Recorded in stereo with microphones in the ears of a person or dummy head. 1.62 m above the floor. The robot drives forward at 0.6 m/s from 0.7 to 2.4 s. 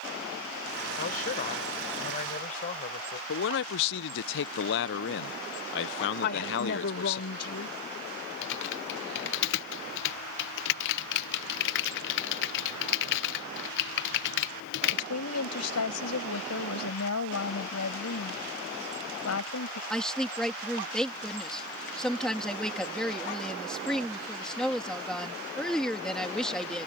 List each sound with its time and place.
1.0 s a man speaking: 50° left (ahead or behind); by 3.2 s 40° left (ahead or behind)
3.3 s a man speaking: 60° left (ahead or behind)
6.2 s a woman speaking: 55° left (ahead or behind)
8.4 s typing on a keyboard: 65° left (ahead or behind)
14.9 s a woman speaking: 85° left
19.9 s a woman speaking: 5° left (ahead or behind)